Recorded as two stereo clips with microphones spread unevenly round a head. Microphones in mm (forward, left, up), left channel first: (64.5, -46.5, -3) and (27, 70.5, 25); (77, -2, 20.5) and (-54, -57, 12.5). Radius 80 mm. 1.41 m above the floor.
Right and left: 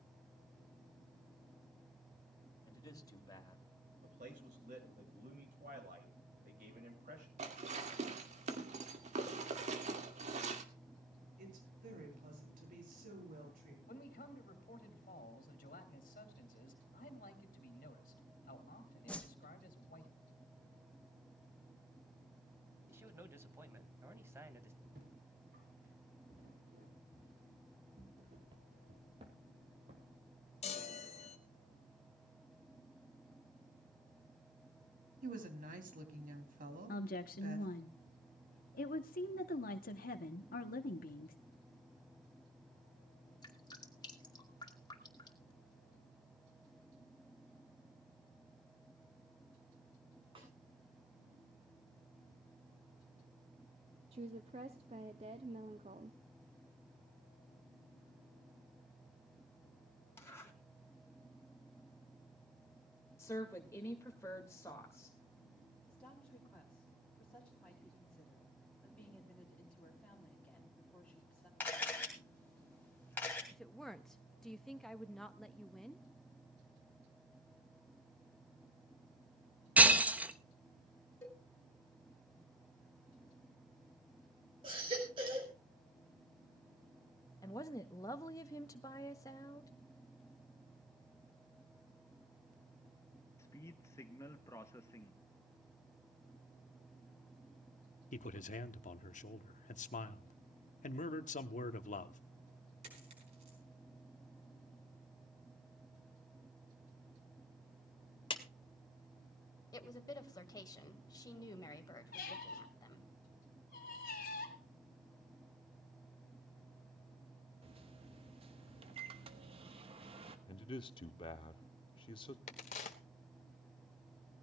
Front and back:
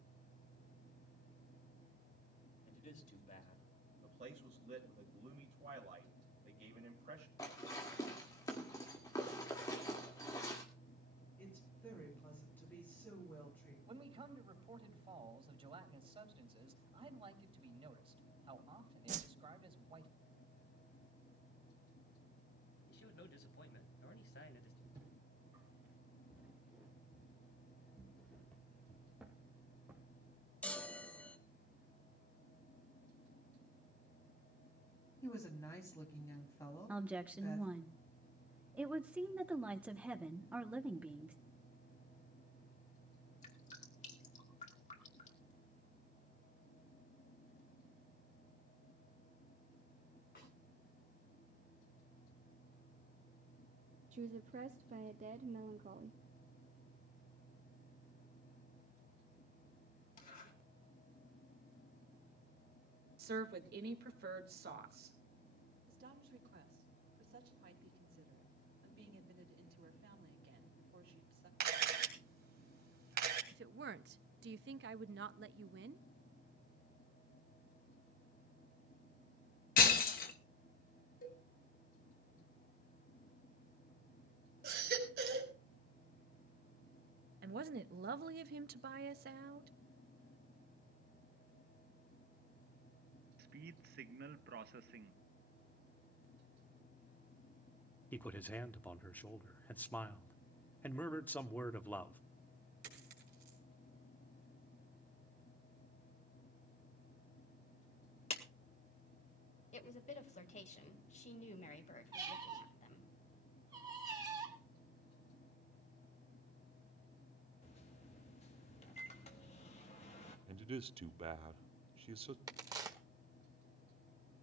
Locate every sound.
2.6 s a man speaking: 10° right, 3 m
4.0 s a man speaking: 155° left, 3 m
7.4 s dishes clattering: 90° left, 2 m
11.4 s a woman speaking: 100° left, 9 m
13.9 s a man speaking: 105° right, 3 m
19.1 s a whoosh: 165° right, 0.6 m
22.9 s a man speaking: 35° left, 2 m
24.8 s footsteps: 130° left, 7 m; by 29.0 s 90° left, 3.5 m
28.3 s footsteps: 95° left, 1.8 m; by 30.5 s 130° left, 3 m
30.6 s a chime: 50° right, 1.5 m
35.2 s a woman speaking: 95° left, 3 m
36.9 s a woman speaking: 75° right, 1.1 m
43.4 s dripping: 15° right, 2.5 m
50.4 s a snare drum: 60° left, 9 m
54.1 s a woman speaking: 165° left, 0.6 m
60.2 s a zipper: straight ahead, 3 m
63.2 s a woman speaking: 150° right, 2 m
65.9 s a woman speaking: 155° right, 3.5 m
71.6 s a camera shutter: 150° right, 2.5 m
73.5 s a woman speaking: 165° right, 0.6 m
79.8 s breaking glass: 40° left, 1.0 m
81.2 s a cowbell: straight ahead, 5.5 m
84.6 s a baby crying: 170° left, 3.5 m
87.4 s a woman speaking: 150° right, 0.8 m
93.4 s a man speaking: 150° right, 0.7 m
98.1 s a man speaking: 55° right, 1.1 m
102.8 s a dropped coin: 155° left, 4.5 m
108.3 s a clap: 25° right, 2 m
109.7 s a woman speaking: 15° right, 2.0 m
112.1 s a squeak: 95° right, 1.9 m
117.6 s a microwave: 75° left, 1.3 m
120.5 s a man speaking: 115° right, 0.8 m
122.5 s a crack: 100° right, 1.3 m